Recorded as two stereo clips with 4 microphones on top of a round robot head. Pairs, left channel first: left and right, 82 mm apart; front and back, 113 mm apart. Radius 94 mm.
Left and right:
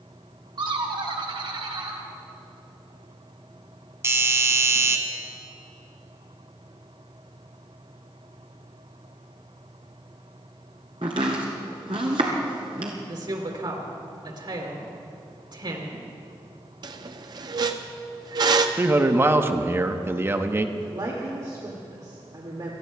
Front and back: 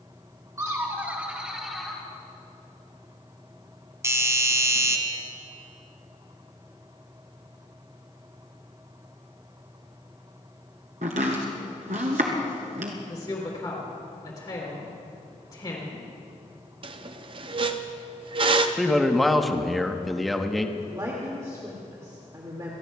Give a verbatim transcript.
The silver cup, a tail, ten. three hundred miles from here, in the Allegheny. Lightning swiftness, I remember.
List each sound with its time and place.
0.6 s laughter: 115° right, 1.9 m; by 2.0 s 90° right, 3 m
4.0 s a doorbell: 125° right, 1.8 m
11.0 s chopping: 140° right, 1.6 m
13.1 s a woman speaking: 60° right, 3.5 m
16.8 s a squeak: 130° right, 0.6 m
18.8 s a man speaking: 90° right, 1.0 m
20.8 s a woman speaking: 125° right, 1.9 m